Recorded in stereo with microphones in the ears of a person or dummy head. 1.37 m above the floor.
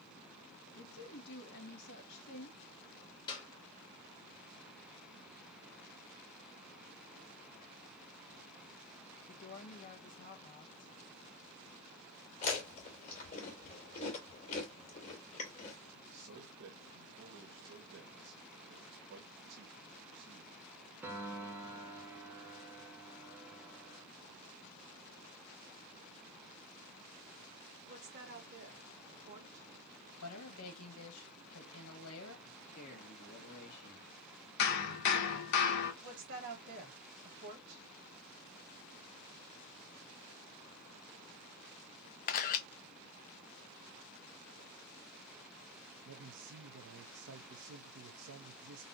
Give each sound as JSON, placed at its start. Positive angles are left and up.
{"t": 0.8, "sound": "a woman speaking", "side_deg": 50, "distance_m": 1.5}
{"t": 3.3, "sound": "a clap", "side_deg": 25, "distance_m": 1.7}
{"t": 9.3, "sound": "a woman speaking", "side_deg": 40, "distance_m": 0.8}
{"t": 12.4, "sound": "chewing", "side_deg": 35, "distance_m": 2.0}
{"t": 16.0, "sound": "a man speaking", "side_deg": -60, "distance_m": 1.1}
{"t": 21.0, "sound": "a piano", "side_deg": -10, "distance_m": 1.0}
{"t": 27.9, "sound": "a woman speaking", "side_deg": -50, "distance_m": 1.3}
{"t": 30.2, "sound": "a woman speaking", "side_deg": 85, "distance_m": 1.9}
{"t": 32.5, "sound": "a man speaking", "side_deg": 40, "distance_m": 1.7}
{"t": 34.6, "sound": "hammering", "side_deg": 60, "distance_m": 0.8}
{"t": 36.0, "sound": "a woman speaking", "side_deg": -60, "distance_m": 1.8}
{"t": 42.3, "sound": "a camera shutter", "side_deg": 45, "distance_m": 0.6}
{"t": 46.0, "sound": "a man speaking", "side_deg": -70, "distance_m": 0.6}